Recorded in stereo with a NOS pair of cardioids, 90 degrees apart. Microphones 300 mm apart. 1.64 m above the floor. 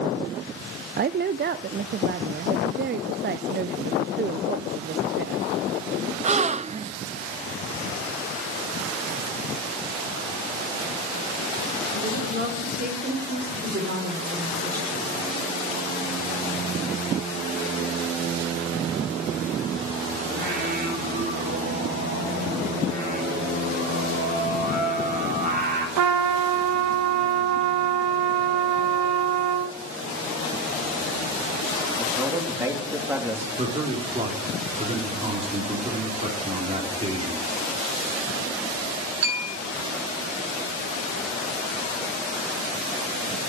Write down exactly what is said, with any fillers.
I've no doubt that Mister Vladimir has a very precise notion of the true importance of this affair. Well, statement seems to be denominated in The third flight for the constant fulfilling question on that occasion.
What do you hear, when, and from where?
1.0 s a woman speaking: 35° right, 0.5 m
6.2 s a gasp: 25° right, 0.5 m
11.9 s a woman speaking: 30° right, 5 m
13.6 s a woman speaking: 35° right, 5 m
20.3 s singing: 35° right, 4.5 m
26.0 s a trumpet: 70° right, 1.4 m
32.0 s a man speaking: 10° right, 3.5 m
33.6 s a man speaking: 20° right, 3.5 m
39.2 s a bell: 60° right, 7.5 m